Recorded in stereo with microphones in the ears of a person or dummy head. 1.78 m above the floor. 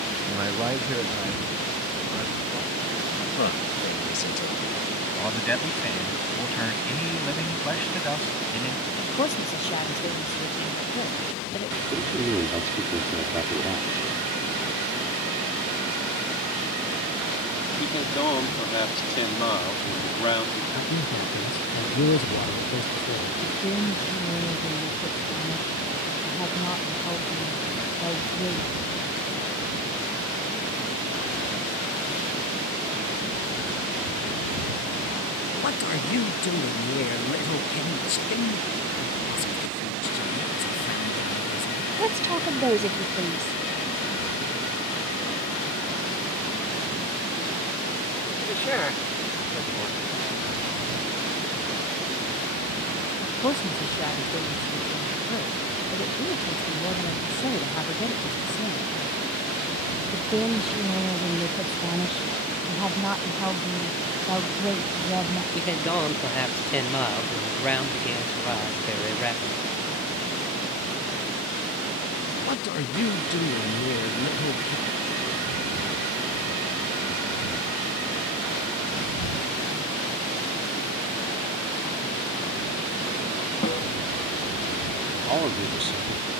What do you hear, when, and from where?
0.3 s a man speaking: 20° right (ahead or behind); by 3.3 s 15° right (ahead or behind)
3.4 s a man speaking: 60° left (ahead or behind)
5.2 s a man speaking: 5° left (ahead or behind)
9.0 s a woman speaking: 25° left (ahead or behind)
11.9 s a man speaking: 15° right (ahead or behind)
17.8 s a man speaking: 25° left (ahead or behind)
20.7 s a man speaking: 55° left (ahead or behind)
23.4 s a woman speaking: 10° left (ahead or behind)
35.5 s a man speaking: 40° left (ahead or behind)
42.0 s a woman speaking: 15° right (ahead or behind)
48.4 s a man speaking: 10° left (ahead or behind)
53.2 s a woman speaking: 10° left (ahead or behind)
60.1 s a woman speaking: 5° right (ahead or behind)
65.5 s a man speaking: 5° left (ahead or behind)
72.3 s a man speaking: 50° left (ahead or behind)
83.6 s a snare drum: 15° left (ahead or behind)
85.1 s a man speaking: 30° right (ahead or behind)